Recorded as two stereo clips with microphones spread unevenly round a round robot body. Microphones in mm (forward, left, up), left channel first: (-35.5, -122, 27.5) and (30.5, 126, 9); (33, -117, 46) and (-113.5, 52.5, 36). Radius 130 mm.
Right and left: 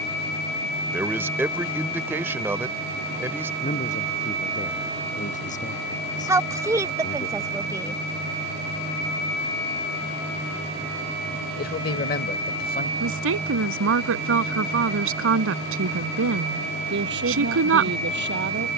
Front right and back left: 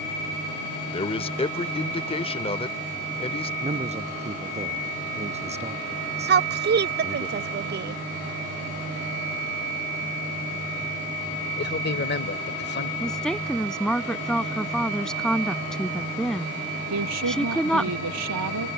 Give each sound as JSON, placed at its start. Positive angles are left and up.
{"t": 0.9, "sound": "a man speaking", "azimuth_deg": 5}
{"t": 3.6, "sound": "a man speaking", "azimuth_deg": -170}
{"t": 6.3, "sound": "a woman speaking", "azimuth_deg": 150}
{"t": 11.6, "sound": "a man speaking", "azimuth_deg": -60}
{"t": 13.0, "sound": "a woman speaking", "azimuth_deg": 40}
{"t": 16.9, "sound": "a woman speaking", "azimuth_deg": 125}